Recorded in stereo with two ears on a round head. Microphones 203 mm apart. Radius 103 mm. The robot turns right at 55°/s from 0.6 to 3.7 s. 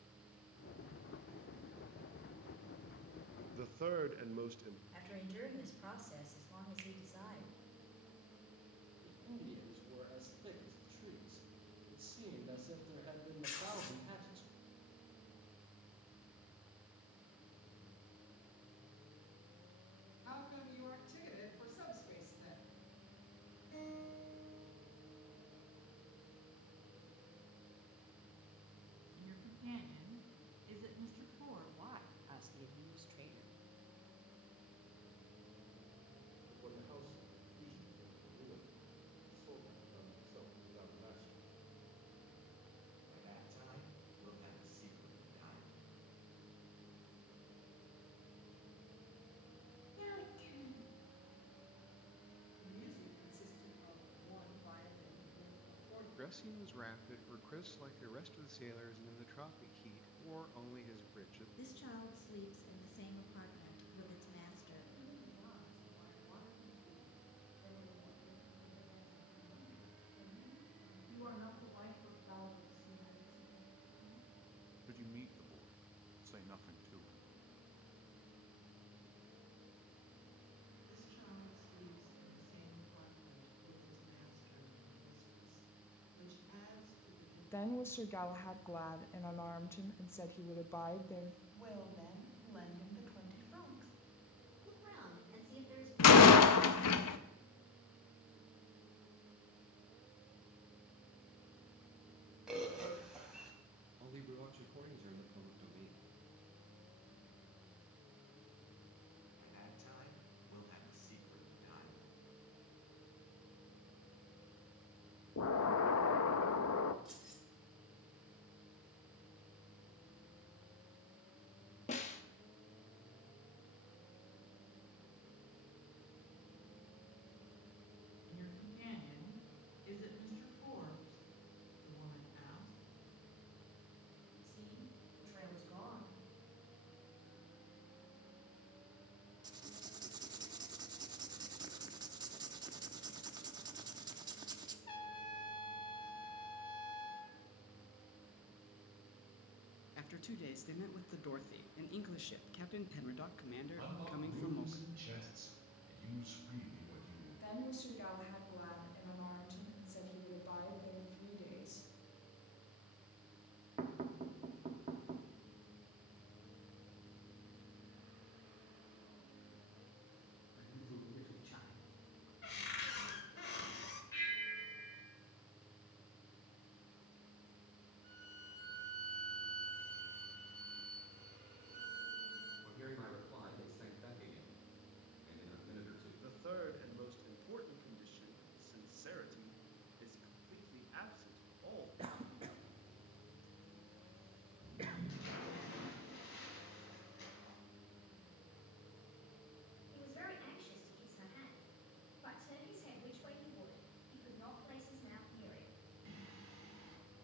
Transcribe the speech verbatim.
The third and most im- After enduring this process as long as he desired. The foliage were as thick as the trees. It seemed as if there had been a thousand hatches. How come you aren't ticketed for subspace then? And your companion, is it Mister Ford? Why? asked the amused trader. When the house of Easterfield were ruined, he sold that without consulting the young master. By that time, we'll have the secret of the diamond. Very true. The music consisted of one violin with a fourth. Dressing was rapid, for Chris, like the rest of the sailors in the tropic heat, wore only his breeches. This child sleeps in the same apartment with its master. Even the gods provide water and food. They were the ones who made the land of Pannonia. And you? You are not the wife of Baldur Sindri. Should you meet the boy, say nothing to him. This child sleeps in the same apartment with his master and mistress, which adds to the... Then was Sir Galahad glad, and unarmed him, and said he would abide there. Well then, lend him the twenty francs. Look round and see if there is... All LibriVox recordings are in the public domain. By that time, we'll have the secret of the diamond. And your companion, is it Mister Forbes? The woman asked. See, the trail is gone. After two days, they met with the Dorothy, an English ship, Captain Penredock, commander, Unlock coming from Mocha. And chests, and use freely what you... Then was Sir Galahad glad, and unarmed him, and said he would abide there three days. An evil little child. On hearing my reply, it sank back again, and in a minute or two... The third and most important condition, sincerity, is completely absent from all... He was very anxious to kiss her hand, but turn his head which way he would, he could not place his mouth near it.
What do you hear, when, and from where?
3.6 s a man speaking: 35° right (ahead or behind), 0.6 m; by 4.8 s 40° right (ahead or behind), 0.6 m
4.9 s a woman speaking: centre (ahead or behind), 3.5 m
6.8 s a finger snap: 55° right (ahead or behind), 1.0 m
9.0 s a man speaking: 25° right (ahead or behind), 2 m
13.4 s tearing paper: 55° left (ahead or behind), 1.3 m
20.2 s a woman speaking: 80° left, 3 m
23.7 s a guitar: 40° left (ahead or behind), 5 m
29.2 s a woman speaking: 65° right (ahead or behind), 1.3 m
31.8 s a woman speaking: 20° right (ahead or behind), 0.9 m
36.5 s a man speaking: 25° right (ahead or behind), 2.5 m
43.1 s a man speaking: 25° right (ahead or behind), 4 m
50.0 s a child speaking: 65° left (ahead or behind), 2 m
52.6 s a woman speaking: 50° left (ahead or behind), 3 m
56.2 s a man speaking: 5° left (ahead or behind), 0.6 m
61.6 s a woman speaking: 50° left (ahead or behind), 1.3 m
64.9 s a woman speaking: 10° left (ahead or behind), 6 m
71.1 s a woman speaking: 60° left (ahead or behind), 3.5 m
74.9 s a man speaking: 10° right (ahead or behind), 0.5 m
80.9 s a woman speaking: 55° right (ahead or behind), 4.5 m
87.5 s a woman speaking: 10° left (ahead or behind), 0.6 m
91.5 s a woman speaking: centre (ahead or behind), 4 m
94.7 s a woman speaking: 10° right (ahead or behind), 3.5 m
96.0 s a door slam: 80° left, 0.7 m
102.5 s a bird: 5° right (ahead or behind), 1.9 m
104.0 s a man speaking: 30° right (ahead or behind), 0.9 m
109.4 s a man speaking: 80° left, 2.5 m
115.4 s an explosion: 70° left (ahead or behind), 0.7 m
117.0 s keys jangling: 5° right (ahead or behind), 3 m
121.9 s a snare drum: 30° left (ahead or behind), 0.7 m
128.3 s a woman speaking: 50° left (ahead or behind), 2.5 m
134.4 s a woman speaking: 15° right (ahead or behind), 5 m
139.4 s writing: 20° right (ahead or behind), 0.7 m
144.9 s a trumpet: 25° left (ahead or behind), 1.1 m
150.0 s a man speaking: 55° left (ahead or behind), 0.6 m
153.8 s a man speaking: 40° right (ahead or behind), 4.5 m
157.4 s a woman speaking: 45° left (ahead or behind), 2 m
163.8 s knocking: 30° right (ahead or behind), 1.0 m
170.5 s a man speaking: 70° left (ahead or behind), 1.8 m
172.4 s a cupboard door: 45° left (ahead or behind), 1.1 m
174.1 s a bell: 10° left (ahead or behind), 4.5 m
178.0 s a violin: 40° right (ahead or behind), 3 m
182.6 s a man speaking: 5° left (ahead or behind), 3 m
186.2 s a man speaking: 50° right (ahead or behind), 1.2 m
192.0 s a cough: 25° right (ahead or behind), 0.7 m
195.1 s a splash: 50° left (ahead or behind), 3.5 m
199.9 s a man speaking: 20° left (ahead or behind), 5.5 m
206.1 s singing: 90° right, 3.5 m